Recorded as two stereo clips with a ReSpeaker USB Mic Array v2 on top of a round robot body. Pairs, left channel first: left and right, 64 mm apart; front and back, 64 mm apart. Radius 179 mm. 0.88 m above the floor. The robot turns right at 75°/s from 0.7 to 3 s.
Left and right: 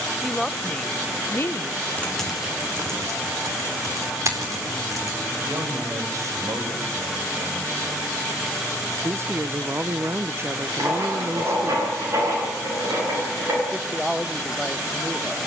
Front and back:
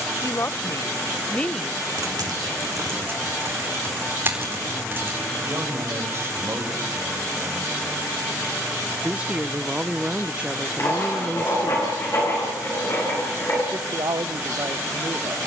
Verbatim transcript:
He loves me. Me. These two are revolving around each other. Can only move. This theology device move us.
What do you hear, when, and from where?
0.2 s a woman speaking: 10° left, 1.0 m; by 1.9 s 95° left, 1.0 m
2.0 s typing on a keyboard: 155° left, 4 m; by 5.2 s 125° right, 4 m
5.4 s a man speaking: 130° right, 4.5 m
9.0 s a man speaking: 115° right, 0.8 m
10.8 s writing: 45° right, 8.5 m
13.7 s a man speaking: 170° right, 1.0 m